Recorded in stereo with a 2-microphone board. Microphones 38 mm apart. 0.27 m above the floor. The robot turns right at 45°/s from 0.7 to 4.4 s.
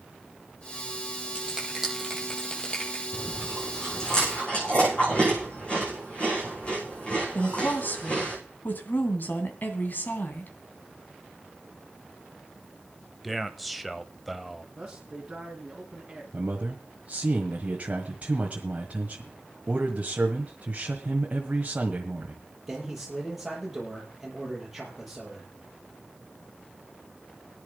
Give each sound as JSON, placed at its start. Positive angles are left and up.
{"t": 1.4, "sound": "a finger snap", "side_deg": -30, "distance_m": 5.5}
{"t": 3.1, "sound": "chewing", "side_deg": -25, "distance_m": 10.0}
{"t": 7.3, "sound": "a woman speaking", "side_deg": 55, "distance_m": 2.5}
{"t": 13.2, "sound": "a man speaking", "side_deg": 0, "distance_m": 1.0}
{"t": 14.8, "sound": "a man speaking", "side_deg": -15, "distance_m": 2.5}
{"t": 16.3, "sound": "a man speaking", "side_deg": -35, "distance_m": 1.5}
{"t": 22.7, "sound": "a man speaking", "side_deg": 0, "distance_m": 7.0}